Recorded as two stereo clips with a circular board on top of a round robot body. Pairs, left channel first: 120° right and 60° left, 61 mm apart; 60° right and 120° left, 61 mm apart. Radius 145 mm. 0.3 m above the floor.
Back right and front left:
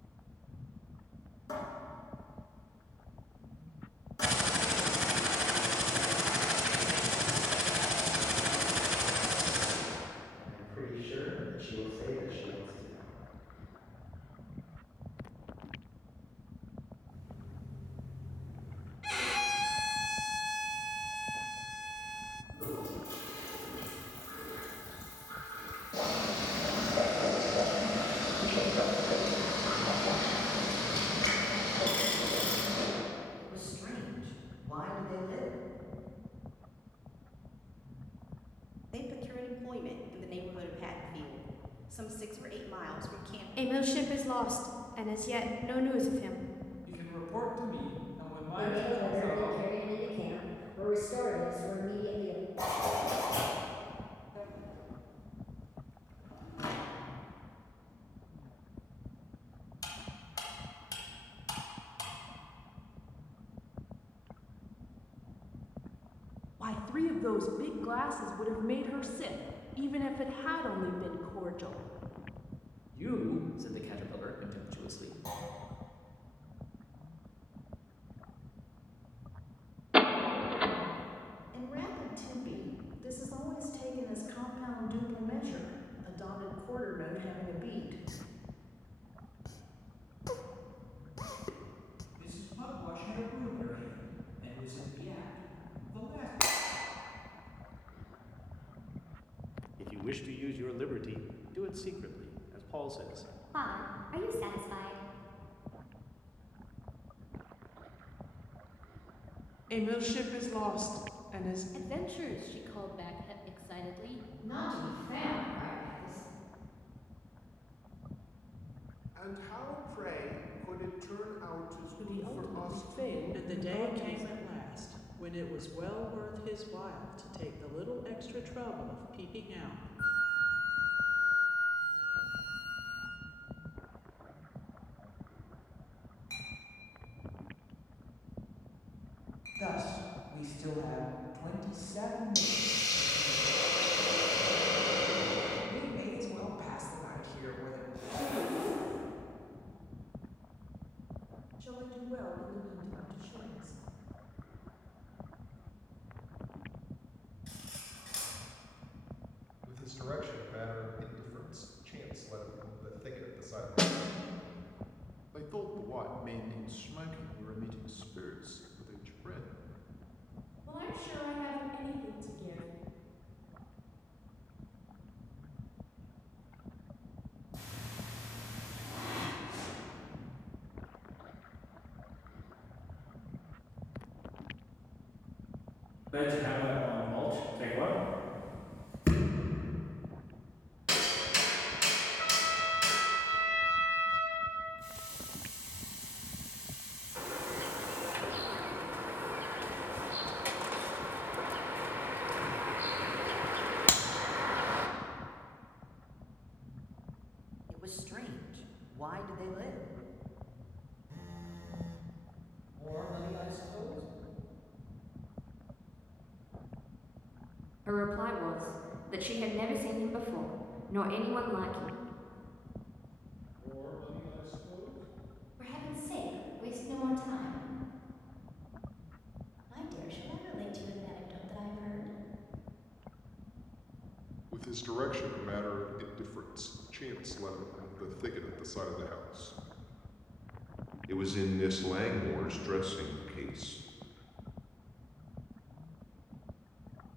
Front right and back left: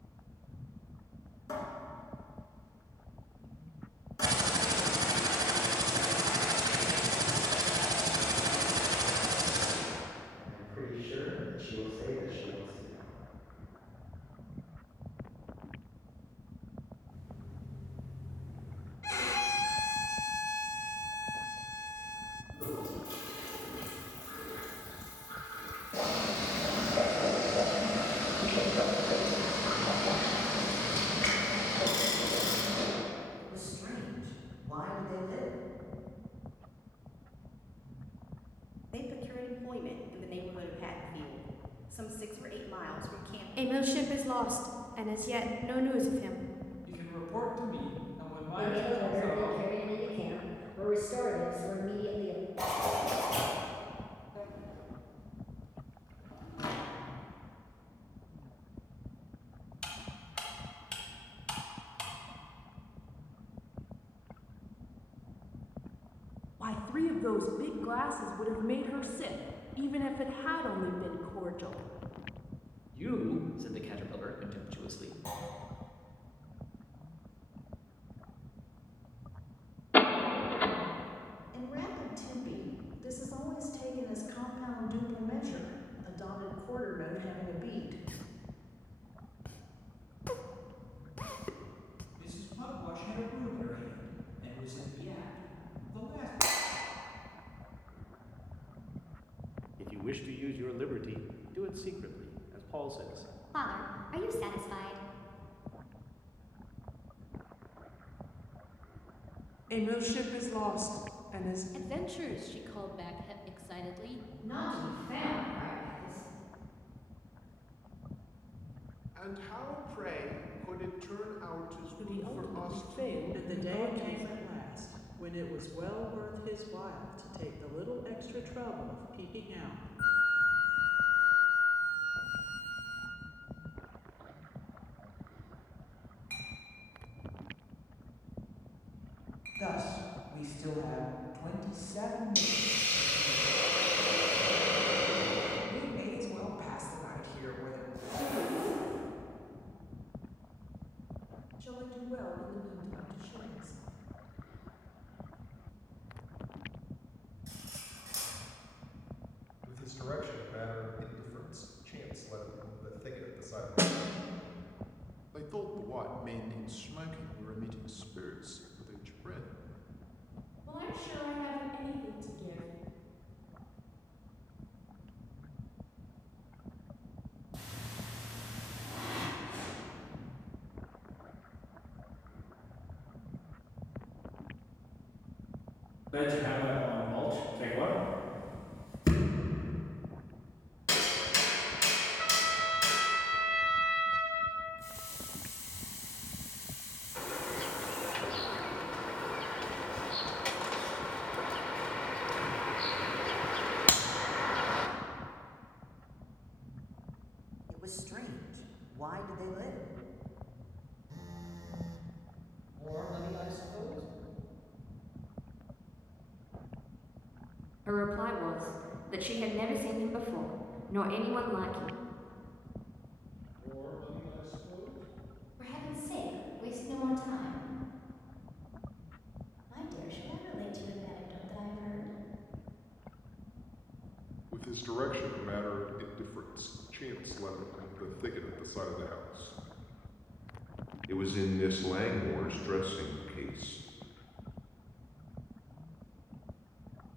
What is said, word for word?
She will say that she wants to know. It was strange. Why did they live? They procured employment in the neighborhood of Hatfield, some six or eight miles from camp. Emil's ship is lost, and as yet, no news of him. You can report to me, and when my ship comes out, carried into camp, where restoratives were immediately. Why, three of those big glasses would have made her sick, even if it had only been cordial. You, said the caterpillar contemptuously. In rapid tipping, this is always taken as compound duple measure, a dotted quarter note having a beat. Missus Pugwash had a broom in her hand, and was in the act of the last. If you wish to use your liberty, do it secretly, as Paul says. Father, are you satisfied? Emil's ship is lost, and his adventures, she called back excitedly. Not to be found, cried Athos. And how, pray, could it turn out to be for us? Failed, and the day came at last, when it was well worth his while to take the little extra trouble of peeping out. Thus, we still have twenty-seven minutes. We may as well pass the night here with it. Shall I do well in the meantime to assurance? With his direction, matter of indifference, chance led him into the thicket at the side of the road. They thought the white men in smoking were emitting spirits with each breath. Well, I'm sure I haven't anything to give. Let's have that on malt. Take one. Strange. Why did they live? More money, I suppose? Her reply was that she had never seen him before, nor anyone like him. More money, I suppose? For heaven's sake, waste no more time. My dear, should I relate to you an anecdote that I've heard? With his direction a matter of indifference, chance led him into the thicket at the side of the house. It was in Miss Langmore's dressing case.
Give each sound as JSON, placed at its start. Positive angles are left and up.
{"t": 1.5, "sound": "a cupboard door", "azimuth_deg": -90, "distance_m": 1.8}
{"t": 4.2, "sound": "typing on a keyboard", "azimuth_deg": 140, "distance_m": 1.3}
{"t": 10.5, "sound": "a man speaking", "azimuth_deg": -175, "distance_m": 2.5}
{"t": 17.1, "sound": "footsteps", "azimuth_deg": -130, "distance_m": 3.5}
{"t": 19.0, "sound": "a violin", "azimuth_deg": -30, "distance_m": 0.6}
{"t": 22.5, "sound": "a toilet flushing", "azimuth_deg": -80, "distance_m": 4.0}
{"t": 25.9, "sound": "boiling", "azimuth_deg": -115, "distance_m": 4.0}
{"t": 31.9, "sound": "a dropped coin", "azimuth_deg": -55, "distance_m": 1.0}
{"t": 33.4, "sound": "a man speaking", "azimuth_deg": 170, "distance_m": 3.5}
{"t": 38.9, "sound": "a woman speaking", "azimuth_deg": -50, "distance_m": 1.6}
{"t": 43.6, "sound": "a woman speaking", "azimuth_deg": 175, "distance_m": 1.1}
{"t": 46.9, "sound": "a man speaking", "azimuth_deg": -80, "distance_m": 2.5}
{"t": 48.6, "sound": "a woman speaking", "azimuth_deg": -130, "distance_m": 1.6}
{"t": 52.6, "sound": "a zipper", "azimuth_deg": -150, "distance_m": 3.0}
{"t": 54.4, "sound": "a drawer", "azimuth_deg": -80, "distance_m": 1.3}
{"t": 59.8, "sound": "cutlery clinking", "azimuth_deg": -135, "distance_m": 1.3}
{"t": 66.6, "sound": "a woman speaking", "azimuth_deg": -80, "distance_m": 1.2}
{"t": 72.9, "sound": "a man speaking", "azimuth_deg": -125, "distance_m": 1.4}
{"t": 75.2, "sound": "a clunk", "azimuth_deg": -115, "distance_m": 2.5}
{"t": 79.9, "sound": "a door slam", "azimuth_deg": -10, "distance_m": 0.9}
{"t": 81.5, "sound": "a woman speaking", "azimuth_deg": -70, "distance_m": 2.0}
{"t": 88.1, "sound": "a pop", "azimuth_deg": -125, "distance_m": 0.6}
{"t": 92.2, "sound": "a man speaking", "azimuth_deg": -65, "distance_m": 4.0}
{"t": 96.4, "sound": "breaking glass", "azimuth_deg": 165, "distance_m": 1.8}
{"t": 99.8, "sound": "a man speaking", "azimuth_deg": 165, "distance_m": 1.0}
{"t": 103.5, "sound": "a woman speaking", "azimuth_deg": 40, "distance_m": 1.3}
{"t": 109.7, "sound": "a woman speaking", "azimuth_deg": -60, "distance_m": 1.2}
{"t": 111.7, "sound": "a woman speaking", "azimuth_deg": -145, "distance_m": 1.3}
{"t": 114.4, "sound": "a woman speaking", "azimuth_deg": -120, "distance_m": 2.5}
{"t": 119.2, "sound": "a man speaking", "azimuth_deg": -130, "distance_m": 1.5}
{"t": 122.0, "sound": "a woman speaking", "azimuth_deg": -100, "distance_m": 1.5}
{"t": 123.3, "sound": "a woman speaking", "azimuth_deg": 135, "distance_m": 1.1}
{"t": 130.0, "sound": "a flute", "azimuth_deg": -10, "distance_m": 0.9}
{"t": 136.3, "sound": "a clink", "azimuth_deg": -120, "distance_m": 1.9}
{"t": 139.6, "sound": "a woman speaking", "azimuth_deg": -95, "distance_m": 2.0}
{"t": 142.3, "sound": "a hiss", "azimuth_deg": -120, "distance_m": 1.3}
{"t": 145.7, "sound": "a woman speaking", "azimuth_deg": -95, "distance_m": 2.0}
{"t": 147.9, "sound": "a zipper", "azimuth_deg": 160, "distance_m": 3.5}
{"t": 151.6, "sound": "a woman speaking", "azimuth_deg": -15, "distance_m": 1.7}
{"t": 157.5, "sound": "cutlery clinking", "azimuth_deg": 160, "distance_m": 3.0}
{"t": 159.7, "sound": "a man speaking", "azimuth_deg": -15, "distance_m": 2.0}
{"t": 163.8, "sound": "a snare drum", "azimuth_deg": 165, "distance_m": 0.8}
{"t": 165.3, "sound": "a man speaking", "azimuth_deg": -160, "distance_m": 1.3}
{"t": 170.7, "sound": "a woman speaking", "azimuth_deg": -80, "distance_m": 2.0}
{"t": 177.5, "sound": "breathing", "azimuth_deg": -155, "distance_m": 3.0}
{"t": 179.3, "sound": "a whoosh", "azimuth_deg": -125, "distance_m": 2.0}
{"t": 186.1, "sound": "hammering", "azimuth_deg": -65, "distance_m": 3.5}
{"t": 190.9, "sound": "hammering", "azimuth_deg": -20, "distance_m": 2.0}
{"t": 192.2, "sound": "a trumpet", "azimuth_deg": -150, "distance_m": 1.5}
{"t": 194.8, "sound": "a running tap", "azimuth_deg": -20, "distance_m": 1.8}
{"t": 197.2, "sound": "a bird", "azimuth_deg": 10, "distance_m": 0.9}
{"t": 203.9, "sound": "a clap", "azimuth_deg": -95, "distance_m": 0.9}
{"t": 207.7, "sound": "a man speaking", "azimuth_deg": 115, "distance_m": 1.1}
{"t": 211.1, "sound": "a phone buzzing", "azimuth_deg": 110, "distance_m": 0.6}
{"t": 212.8, "sound": "a man speaking", "azimuth_deg": -175, "distance_m": 3.0}
{"t": 217.9, "sound": "a woman speaking", "azimuth_deg": 90, "distance_m": 1.4}
{"t": 223.6, "sound": "a man speaking", "azimuth_deg": -75, "distance_m": 1.8}
{"t": 225.6, "sound": "a woman speaking", "azimuth_deg": -60, "distance_m": 2.5}
{"t": 229.7, "sound": "a woman speaking", "azimuth_deg": -30, "distance_m": 2.5}
{"t": 234.5, "sound": "a man speaking", "azimuth_deg": -55, "distance_m": 1.2}
{"t": 241.1, "sound": "a man speaking", "azimuth_deg": -20, "distance_m": 1.2}